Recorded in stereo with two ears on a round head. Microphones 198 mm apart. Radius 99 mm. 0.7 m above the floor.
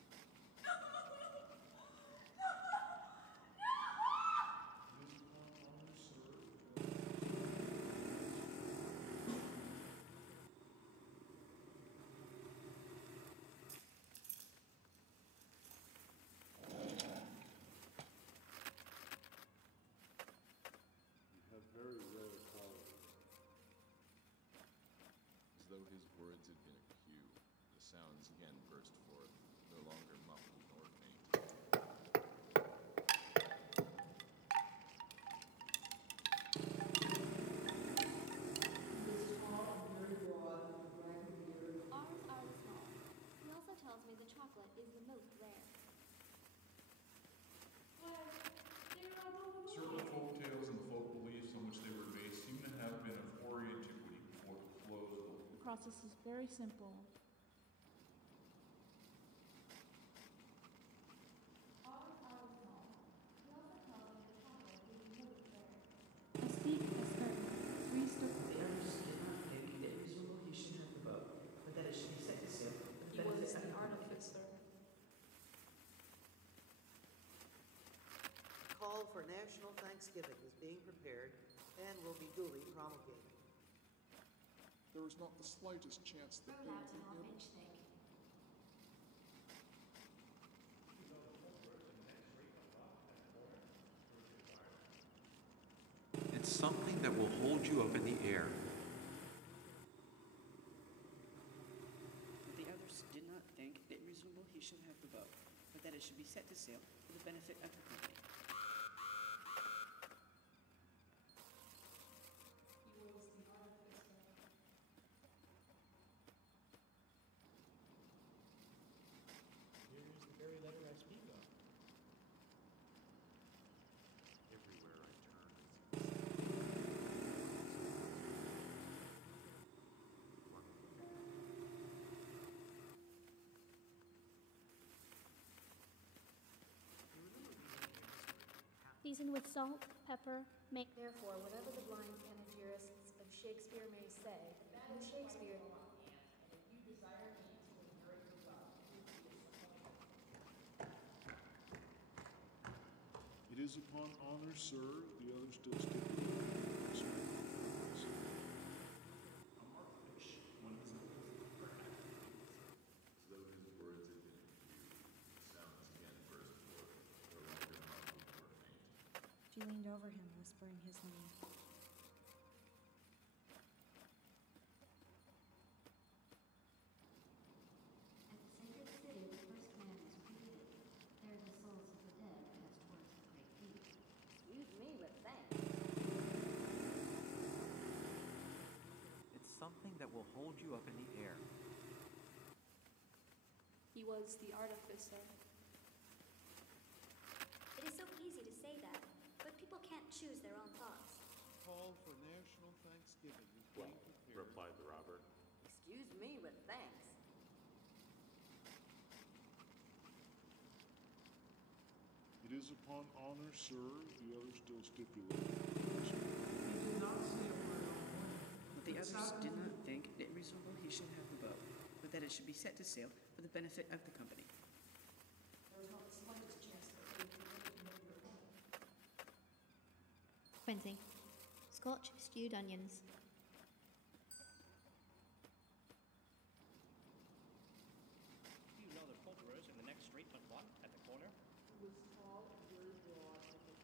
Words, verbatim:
Very rare quality. As though his words had been a cue, the sounds again burst forth, no longer muffled nor faint. It's tall and very broad, black and beard. Ours are the small. He also tells me the chocolate is the most rare. Certain folk tales and the folk beliefs on which they were based seem to have been of hoary antiquity before the flows of the process is very simple. I speak a certain three step. They understood not maybe that reasonable he should have the boat, but that it should be set to sail. He was the artificer. Call for National Thanksgiving is being prepared and will be duly promulgated. There is not the slightest chance that they will be able to. It's something that will hold you up in the air. The others did not think it reasonable he should have the boat, but that it should be set to sail for the benefit of the company. Here's the very letter I speak of. Everywhere I turn, season with salt, pepper, make. Therefore, whatever the blind panegyrists of Shakespeare may say, in Shakespeare. If you desire me to endure your love, it is upon honor, sir. The others still stipulate. A markfish, one is as though his words had been confused, the sounds again burst forth, no longer muffled or faint. She leaned over him, whispering his name. At the sacred city, the first man was created. There the souls of the dead passed towards the great deep. Excuse me, but thanks. It's something that will hold you up in the air. He was the artificer. It is so easy to say that, but people can't choose their own thoughts. Call for National Thanksgiving is being prepared. Replied the robber. Excuse me, but thanks. It is upon honor, sir. The others still stipulate. He did not say a word on one. But the others did not think it reasonable he should have the boat, but that it should be set to sail for the benefit of the company. There was not the slightest chance that they would make their own. Quincy. Scotch stewed onions. Do you know the poulterers in the next street but one at the corner? It was tall and very broad.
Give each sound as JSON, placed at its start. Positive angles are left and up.
{"t": 0.6, "sound": "a scream", "side_deg": 55, "distance_m": 1.7}
{"t": 4.9, "sound": "a man speaking", "side_deg": -55, "distance_m": 4.5}
{"t": 9.3, "sound": "a snare drum", "side_deg": 25, "distance_m": 6.0}
{"t": 13.7, "sound": "keys jangling", "side_deg": -35, "distance_m": 4.0}
{"t": 16.6, "sound": "a drawer", "side_deg": -30, "distance_m": 0.9}
{"t": 21.3, "sound": "a man speaking", "side_deg": 25, "distance_m": 1.9}
{"t": 25.6, "sound": "a man speaking", "side_deg": -20, "distance_m": 0.9}
{"t": 31.3, "sound": "hammering", "side_deg": -50, "distance_m": 0.7}
{"t": 33.1, "sound": "a chime", "side_deg": -70, "distance_m": 1.2}
{"t": 38.9, "sound": "a woman speaking", "side_deg": -40, "distance_m": 6.5}
{"t": 41.9, "sound": "a woman speaking", "side_deg": -25, "distance_m": 2.5}
{"t": 48.0, "sound": "a woman speaking", "side_deg": 30, "distance_m": 8.0}
{"t": 49.7, "sound": "a man speaking", "side_deg": 45, "distance_m": 4.5}
{"t": 55.5, "sound": "a woman speaking", "side_deg": -20, "distance_m": 1.0}
{"t": 61.8, "sound": "a woman speaking", "side_deg": -15, "distance_m": 6.5}
{"t": 66.4, "sound": "a woman speaking", "side_deg": -50, "distance_m": 1.3}
{"t": 68.4, "sound": "a man speaking", "side_deg": -75, "distance_m": 3.0}
{"t": 73.1, "sound": "a woman speaking", "side_deg": 65, "distance_m": 3.0}
{"t": 78.6, "sound": "a man speaking", "side_deg": -15, "distance_m": 1.9}
{"t": 84.9, "sound": "a woman speaking", "side_deg": -30, "distance_m": 1.4}
{"t": 86.5, "sound": "a woman speaking", "side_deg": -85, "distance_m": 6.5}
{"t": 90.9, "sound": "a man speaking", "side_deg": 45, "distance_m": 4.0}
{"t": 96.3, "sound": "a man speaking", "side_deg": -55, "distance_m": 2.0}
{"t": 102.5, "sound": "a man speaking", "side_deg": -35, "distance_m": 1.5}
{"t": 108.5, "sound": "an alarm", "side_deg": 30, "distance_m": 1.2}
{"t": 112.8, "sound": "a woman speaking", "side_deg": 45, "distance_m": 7.0}
{"t": 119.8, "sound": "a man speaking", "side_deg": -35, "distance_m": 3.0}
{"t": 124.5, "sound": "a man speaking", "side_deg": -70, "distance_m": 1.8}
{"t": 131.0, "sound": "a guitar", "side_deg": 45, "distance_m": 8.0}
{"t": 137.1, "sound": "a man speaking", "side_deg": 75, "distance_m": 2.5}
{"t": 139.0, "sound": "a woman speaking", "side_deg": 20, "distance_m": 0.5}
{"t": 140.9, "sound": "a woman speaking", "side_deg": -15, "distance_m": 3.0}
{"t": 144.6, "sound": "a woman speaking", "side_deg": -55, "distance_m": 4.5}
{"t": 149.8, "sound": "footsteps", "side_deg": -25, "distance_m": 3.0}
{"t": 153.5, "sound": "a man speaking", "side_deg": 55, "distance_m": 1.1}
{"t": 159.6, "sound": "a man speaking", "side_deg": -35, "distance_m": 7.0}
{"t": 163.2, "sound": "a man speaking", "side_deg": -15, "distance_m": 8.0}
{"t": 169.5, "sound": "a woman speaking", "side_deg": -30, "distance_m": 0.9}
{"t": 171.4, "sound": "a pop", "side_deg": 15, "distance_m": 1.9}
{"t": 178.3, "sound": "a woman speaking", "side_deg": -5, "distance_m": 6.5}
{"t": 184.2, "sound": "a woman speaking", "side_deg": -10, "distance_m": 1.8}
{"t": 189.3, "sound": "a man speaking", "side_deg": 10, "distance_m": 0.6}
{"t": 193.9, "sound": "a woman speaking", "side_deg": -40, "distance_m": 1.5}
{"t": 197.8, "sound": "a woman speaking", "side_deg": 0, "distance_m": 3.0}
{"t": 201.4, "sound": "a man speaking", "side_deg": 30, "distance_m": 0.7}
{"t": 203.8, "sound": "a man speaking", "side_deg": 5, "distance_m": 1.8}
{"t": 205.6, "sound": "a woman speaking", "side_deg": -10, "distance_m": 1.9}
{"t": 212.4, "sound": "a man speaking", "side_deg": -5, "distance_m": 1.0}
{"t": 216.7, "sound": "a woman speaking", "side_deg": -70, "distance_m": 7.0}
{"t": 218.8, "sound": "a man speaking", "side_deg": 45, "distance_m": 1.1}
{"t": 225.7, "sound": "a woman speaking", "side_deg": -25, "distance_m": 7.5}
{"t": 228.2, "sound": "a snare drum", "side_deg": -40, "distance_m": 7.5}
{"t": 230.7, "sound": "a woman speaking", "side_deg": 30, "distance_m": 0.8}
{"t": 234.3, "sound": "a bell", "side_deg": 5, "distance_m": 4.5}
{"t": 238.8, "sound": "a man speaking", "side_deg": -35, "distance_m": 1.2}
{"t": 241.7, "sound": "a woman speaking", "side_deg": -25, "distance_m": 3.0}